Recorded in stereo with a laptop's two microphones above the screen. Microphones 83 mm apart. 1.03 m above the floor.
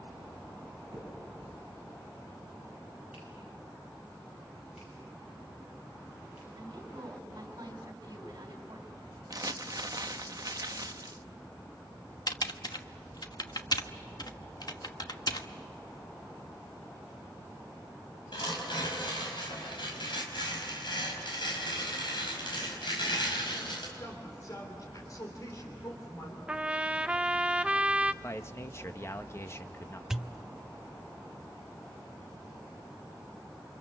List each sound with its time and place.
0.9 s a finger snap: 15° right (ahead or behind), 9 m
6.5 s a woman speaking: 55° right (ahead or behind), 4 m
9.3 s crumpling: 50° right (ahead or behind), 0.7 m
12.3 s typing on a keyboard: 55° left (ahead or behind), 1.2 m
18.3 s tearing paper: 70° left (ahead or behind), 5.5 m
24.0 s a man speaking: 45° left (ahead or behind), 3 m
26.5 s a trumpet: 15° right (ahead or behind), 0.5 m
28.2 s a man speaking: 35° left (ahead or behind), 1.3 m
30.1 s a pop: 5° right (ahead or behind), 0.7 m